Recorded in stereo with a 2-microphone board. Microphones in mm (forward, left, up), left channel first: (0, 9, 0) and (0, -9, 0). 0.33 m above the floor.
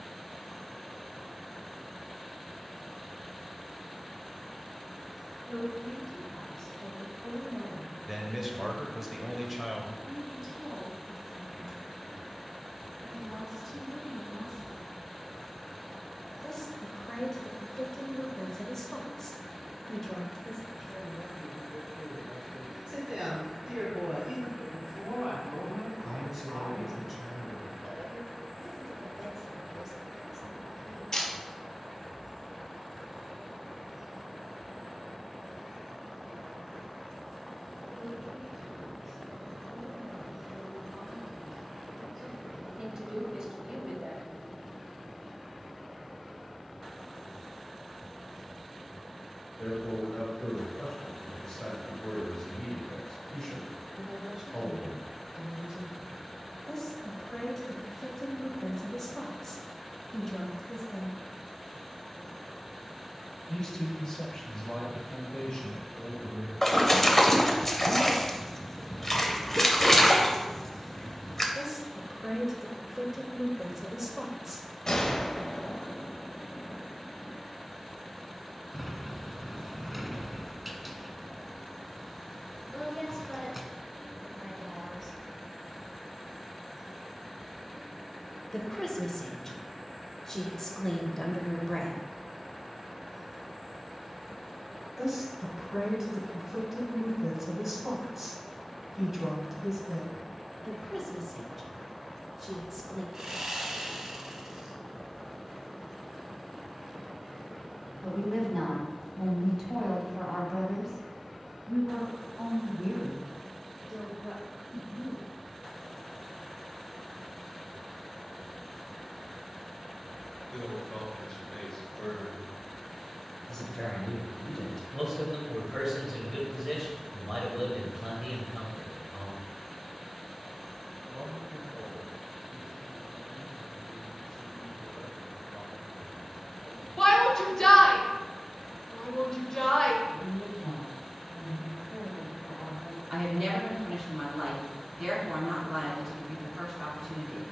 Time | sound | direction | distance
5.5 | a woman speaking | centre (ahead or behind) | 1.5 m
8.1 | a man speaking | 15° right (ahead or behind) | 1.0 m
10.1 | a woman speaking | 5° right (ahead or behind) | 3 m
16.4 | a woman speaking | 25° left (ahead or behind) | 1.2 m
20.7 | a man speaking | 25° right (ahead or behind) | 2 m
22.9 | a man speaking | 60° right (ahead or behind) | 2 m
24.6 | a woman speaking | 40° right (ahead or behind) | 3 m
26.0 | a man speaking | 5° right (ahead or behind) | 2 m
27.8 | a woman speaking | 25° right (ahead or behind) | 1.2 m
31.1 | a camera shutter | 30° left (ahead or behind) | 1.2 m
38.0 | a woman speaking | 20° right (ahead or behind) | 1.6 m
42.6 | a woman speaking | 50° right (ahead or behind) | 1.6 m
49.6 | a man speaking | 20° left (ahead or behind) | 1.7 m
53.9 | a woman speaking | 35° right (ahead or behind) | 1.6 m
56.7 | a woman speaking | 10° left (ahead or behind) | 1.4 m
63.5 | a man speaking | 35° left (ahead or behind) | 2.5 m
66.6 | a splash | 15° left (ahead or behind) | 0.7 m
71.5 | a woman speaking | 15° right (ahead or behind) | 0.9 m
74.9 | a gunshot | 40° left (ahead or behind) | 0.8 m
78.7 | a sliding door | centre (ahead or behind) | 0.5 m
82.7 | a woman speaking | 5° left (ahead or behind) | 3 m
88.5 | a woman speaking | 25° left (ahead or behind) | 1.0 m
95.0 | a woman speaking | 15° right (ahead or behind) | 1.9 m
100.6 | a woman speaking | 10° right (ahead or behind) | 1.8 m
103.1 | sawing | 30° right (ahead or behind) | 0.9 m
108.0 | a woman speaking | 10° right (ahead or behind) | 1.7 m
113.9 | a woman speaking | centre (ahead or behind) | 1.5 m
120.5 | a man speaking | 35° left (ahead or behind) | 1.9 m
123.5 | a man speaking | 20° left (ahead or behind) | 1.0 m
124.9 | a man speaking | 15° right (ahead or behind) | 1.6 m
131.1 | a man speaking | 35° right (ahead or behind) | 2.5 m
137.0 | a shout | 25° left (ahead or behind) | 0.9 m
140.1 | a woman speaking | 25° left (ahead or behind) | 2 m
143.1 | a woman speaking | 20° right (ahead or behind) | 3 m